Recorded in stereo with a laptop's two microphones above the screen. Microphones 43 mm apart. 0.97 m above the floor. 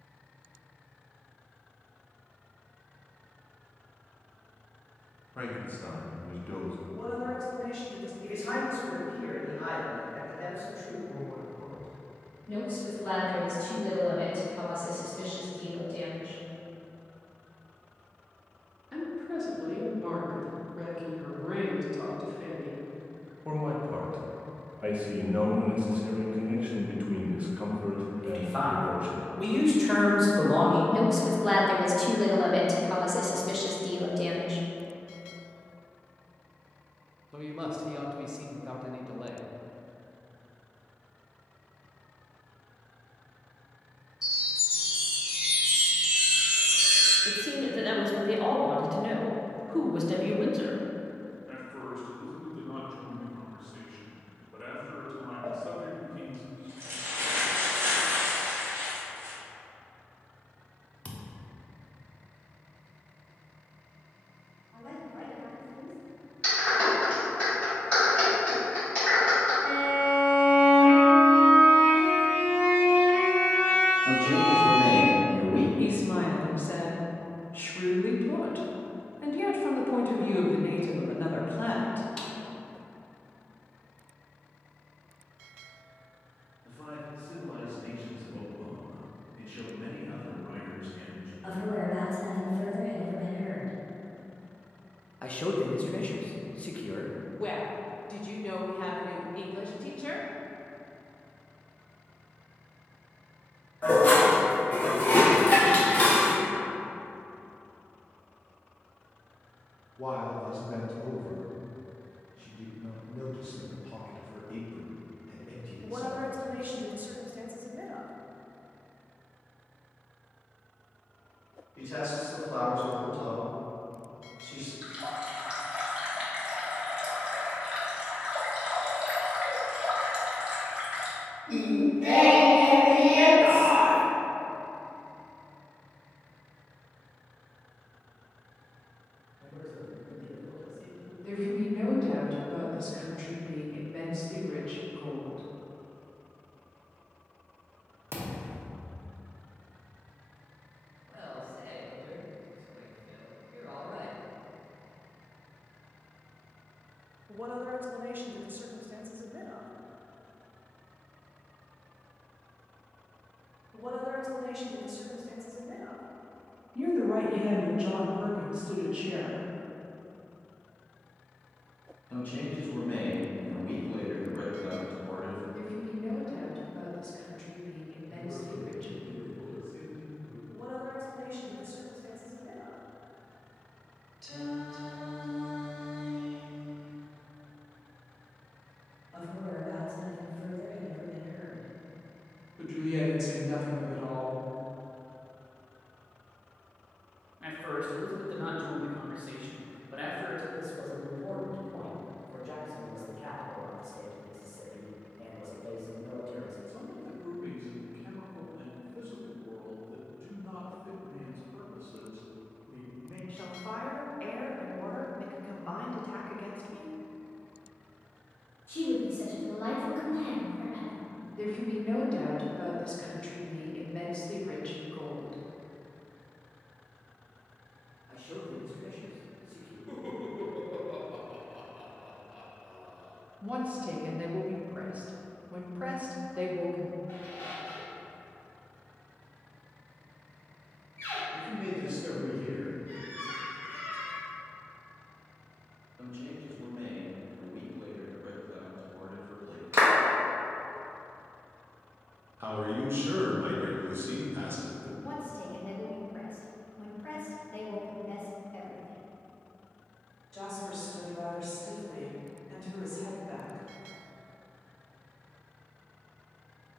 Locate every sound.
5.3 s a man speaking: 40° left (ahead or behind), 0.5 m
6.9 s a woman speaking: 15° left (ahead or behind), 1.7 m
8.2 s a man speaking: 70° left (ahead or behind), 1.9 m
11.1 s a man speaking: 45° left (ahead or behind), 1.0 m
12.5 s a woman speaking: 45° left (ahead or behind), 1.7 m
18.9 s a woman speaking: 10° right (ahead or behind), 1.3 m
23.4 s a man speaking: 30° right (ahead or behind), 0.5 m
28.2 s a man speaking: centre (ahead or behind), 1.5 m
30.9 s a woman speaking: 5° right (ahead or behind), 1.0 m
37.3 s a man speaking: 15° right (ahead or behind), 0.6 m
44.2 s a chime: 10° right (ahead or behind), 0.9 m
47.2 s a woman speaking: 10° right (ahead or behind), 0.6 m
51.5 s a man speaking: centre (ahead or behind), 1.5 m
55.4 s crumpling: 70° right (ahead or behind), 0.9 m
61.0 s a thud: 30° left (ahead or behind), 0.6 m
64.7 s a woman speaking: 55° left (ahead or behind), 1.9 m
66.4 s a clap: 30° left (ahead or behind), 1.8 m
69.7 s a violin: 20° right (ahead or behind), 1.4 m
74.0 s a man speaking: 40° left (ahead or behind), 1.3 m
75.8 s a woman speaking: 50° left (ahead or behind), 0.7 m
82.2 s a snare drum: 15° left (ahead or behind), 0.6 m
86.6 s a man speaking: 50° left (ahead or behind), 1.5 m
91.4 s a woman speaking: 15° left (ahead or behind), 2.0 m
95.2 s a man speaking: 30° left (ahead or behind), 0.6 m
97.3 s a woman speaking: 25° left (ahead or behind), 0.7 m
103.8 s dishes clattering: 40° left (ahead or behind), 0.6 m
110.0 s a man speaking: 15° left (ahead or behind), 0.6 m
115.8 s a woman speaking: 40° right (ahead or behind), 0.6 m
121.8 s a man speaking: 70° left (ahead or behind), 1.8 m
124.8 s a running tap: 25° right (ahead or behind), 1.0 m
131.5 s singing: 15° right (ahead or behind), 1.3 m
133.4 s a shout: 45° right (ahead or behind), 0.8 m
139.4 s a man speaking: 10° right (ahead or behind), 1.2 m
141.2 s a woman speaking: 15° left (ahead or behind), 1.9 m
148.1 s a thud: 65° right (ahead or behind), 0.8 m
151.1 s a man speaking: 45° right (ahead or behind), 0.8 m
157.3 s a woman speaking: 45° right (ahead or behind), 0.5 m
163.7 s a woman speaking: 5° right (ahead or behind), 0.8 m
166.8 s a woman speaking: 25° right (ahead or behind), 1.2 m
172.1 s a man speaking: 40° left (ahead or behind), 1.4 m
175.5 s a woman speaking: 10° left (ahead or behind), 1.0 m
178.1 s a man speaking: 70° left (ahead or behind), 1.4 m
180.5 s a woman speaking: 60° right (ahead or behind), 1.3 m
184.2 s singing: centre (ahead or behind), 1.6 m
189.1 s a woman speaking: 30° left (ahead or behind), 1.3 m
192.6 s a woman speaking: 10° right (ahead or behind), 1.5 m
197.4 s a man speaking: 30° right (ahead or behind), 0.7 m
200.5 s a man speaking: 5° left (ahead or behind), 1.8 m
206.7 s a man speaking: 70° right (ahead or behind), 1.0 m
213.3 s a woman speaking: 30° left (ahead or behind), 0.7 m
218.7 s a woman speaking: 55° left (ahead or behind), 1.7 m
221.4 s a woman speaking: 20° left (ahead or behind), 1.0 m
228.1 s a man speaking: 60° left (ahead or behind), 1.7 m
229.9 s laughter: 5° right (ahead or behind), 0.9 m
233.4 s a woman speaking: 30° right (ahead or behind), 0.5 m
237.1 s a squeak: 60° left (ahead or behind), 0.9 m
241.3 s a man speaking: 25° right (ahead or behind), 1.2 m
242.9 s a squeak: 50° right (ahead or behind), 1.4 m
246.0 s a man speaking: 65° right (ahead or behind), 1.1 m
249.7 s a clap: 75° right (ahead or behind), 0.8 m
252.4 s a man speaking: 60° right (ahead or behind), 0.7 m
255.0 s a woman speaking: 45° left (ahead or behind), 1.0 m
260.3 s a woman speaking: 15° left (ahead or behind), 2.0 m